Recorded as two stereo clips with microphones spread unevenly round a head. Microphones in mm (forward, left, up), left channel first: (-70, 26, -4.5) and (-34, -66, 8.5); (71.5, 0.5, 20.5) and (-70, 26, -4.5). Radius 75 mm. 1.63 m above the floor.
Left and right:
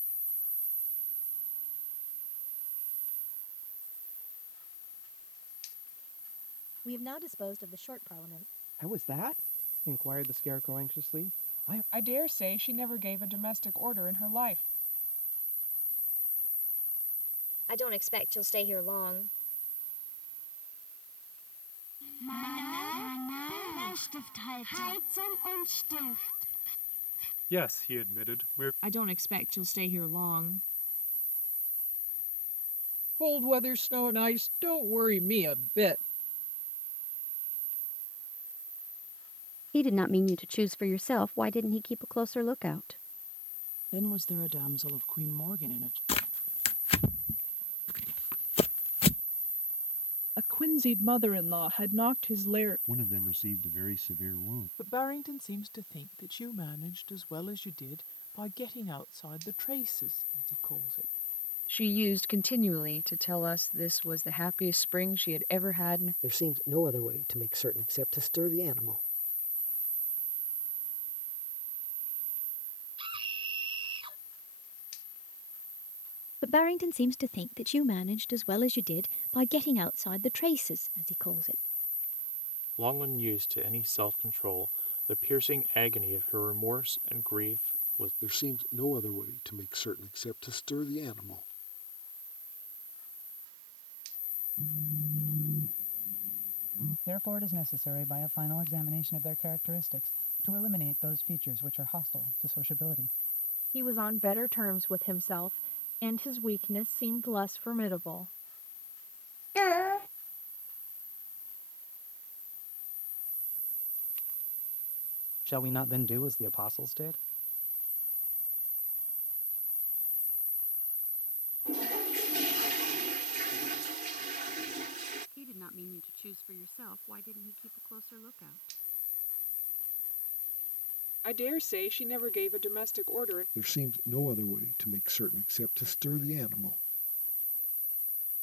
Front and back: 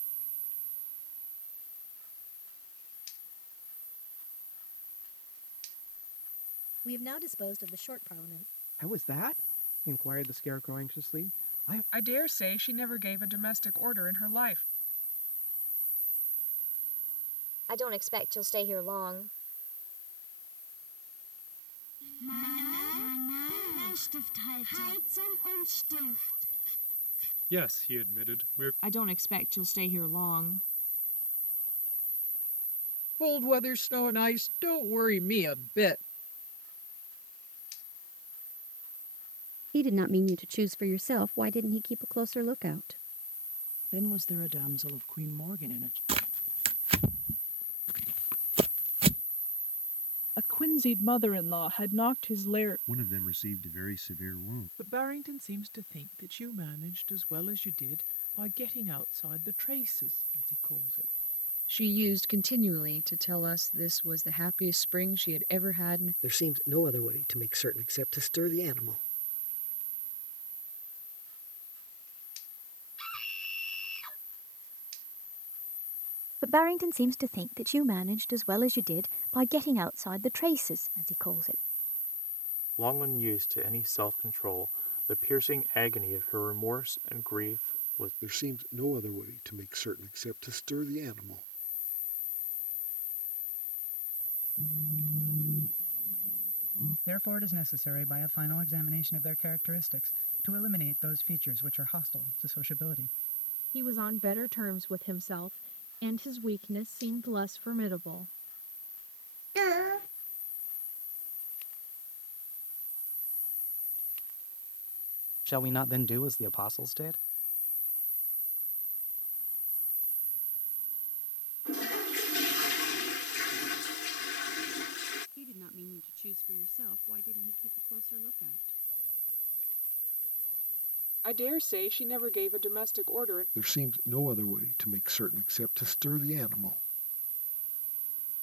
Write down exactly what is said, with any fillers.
We have now disposed of the short parliament. How was that? Inquired the Scarecrow anxiously. I, I dare say she never gave a domestic order in her life. I don't expect she'll stay here long. Yes, he admitted. We're... I don't expect she'll stay here long. Cold weather, snow and ice don't worry me a bit. He did not mean you to choose for yourself. Why didn't he keep a closer lookout? Then was there a damsel of Queen Morgan in it? A quinseyed mother-in-law had knocked his lair. One of them received a very severe wound. But Barrington seems to think that you managed as well as you did by getting outside the traces, as he calls it. She used continually to tell us this was the happiest spring she had ever had. There seems no other way to make certain except to stir the animal. But Barrington seems to think that you managed as well as you did by getting outside the traces, as he calls it. Long unused to any self-control, the piercing agony of her remorse and grief was... There seemed no other way to make certain except to stir the animal. Therefore it is necessary, by a final examination of their characteristics, to eliminate those features which are hostile to sociability. He was on better terms with himself, and his weakness seemed less formidable. Shall we not then do as the apostles did? He did not mean you to choose for yourself. Why didn't he keep a closer lookout? I dare say she never gave a domestic order. There seemed no other way to make certain except to stir the animal.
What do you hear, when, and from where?
6.8 s a woman speaking: 20° left
8.8 s a man speaking: 25° right
11.9 s a woman speaking: 15° right
17.7 s a woman speaking: 105° left
22.0 s a cupboard door: 170° right
27.5 s a man speaking: straight behind
28.8 s a woman speaking: 60° right
33.2 s a woman speaking: 35° right
39.7 s a woman speaking: 165° right
43.9 s a woman speaking: 140° left
46.1 s tearing paper: 115° left
50.4 s a woman speaking: 60° right
52.9 s a man speaking: 30° right
54.8 s a woman speaking: 155° left
61.7 s a woman speaking: 175° right
66.2 s a man speaking: 5° right
73.0 s a scream: 95° right
76.4 s a woman speaking: 95° left
82.8 s a man speaking: 80° right
88.2 s a man speaking: 140° left
94.6 s a phone buzzing: 65° right
97.1 s a man speaking: 10° right
103.7 s a woman speaking: 175° right
109.5 s a child speaking: 170° right
115.5 s a man speaking: 45° left
121.7 s a toilet flushing: 30° right
125.4 s a woman speaking: 140° right
131.2 s a woman speaking: 110° left
133.6 s a man speaking: 85° left